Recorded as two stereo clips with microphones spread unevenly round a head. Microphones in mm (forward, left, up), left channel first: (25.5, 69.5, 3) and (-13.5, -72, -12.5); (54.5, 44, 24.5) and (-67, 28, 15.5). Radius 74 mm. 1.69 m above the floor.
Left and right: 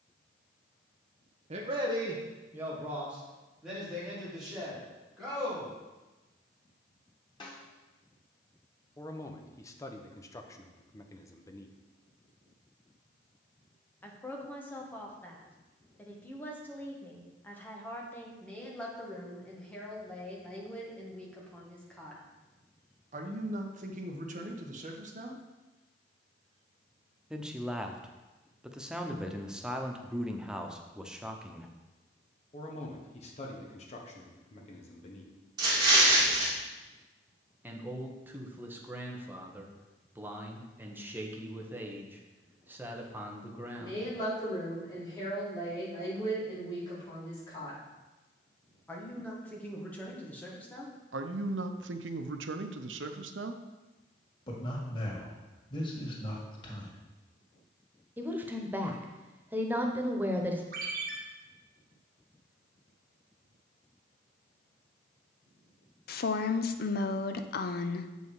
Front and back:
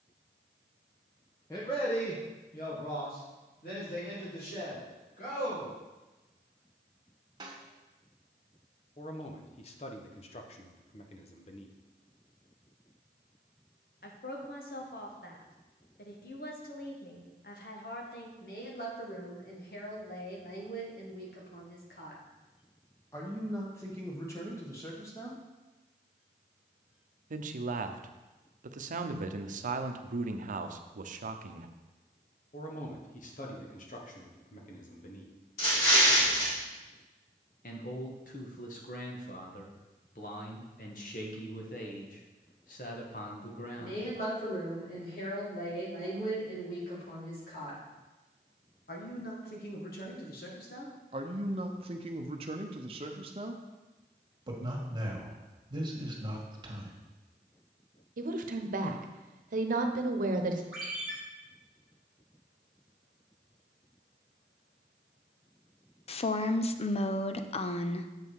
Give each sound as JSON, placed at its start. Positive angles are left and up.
{"t": 1.5, "sound": "a man speaking", "azimuth_deg": -60, "distance_m": 0.9}
{"t": 7.4, "sound": "a snare drum", "azimuth_deg": 135, "distance_m": 1.4}
{"t": 9.0, "sound": "a man speaking", "azimuth_deg": 15, "distance_m": 0.9}
{"t": 14.0, "sound": "a woman speaking", "azimuth_deg": -5, "distance_m": 1.3}
{"t": 18.4, "sound": "a woman speaking", "azimuth_deg": -10, "distance_m": 2.0}
{"t": 23.1, "sound": "a man speaking", "azimuth_deg": -65, "distance_m": 1.2}
{"t": 27.3, "sound": "a man speaking", "azimuth_deg": 170, "distance_m": 0.7}
{"t": 32.5, "sound": "a man speaking", "azimuth_deg": 25, "distance_m": 1.5}
{"t": 35.6, "sound": "an explosion", "azimuth_deg": -40, "distance_m": 3.5}
{"t": 37.6, "sound": "a man speaking", "azimuth_deg": -25, "distance_m": 1.2}
{"t": 43.8, "sound": "a woman speaking", "azimuth_deg": 10, "distance_m": 4.5}
{"t": 48.9, "sound": "a man speaking", "azimuth_deg": -5, "distance_m": 1.7}
{"t": 51.1, "sound": "a man speaking", "azimuth_deg": -115, "distance_m": 0.7}
{"t": 54.5, "sound": "a man speaking", "azimuth_deg": 135, "distance_m": 1.7}
{"t": 58.2, "sound": "a woman speaking", "azimuth_deg": 175, "distance_m": 1.0}
{"t": 60.7, "sound": "a ringtone", "azimuth_deg": -85, "distance_m": 2.5}
{"t": 66.1, "sound": "a woman speaking", "azimuth_deg": 50, "distance_m": 0.6}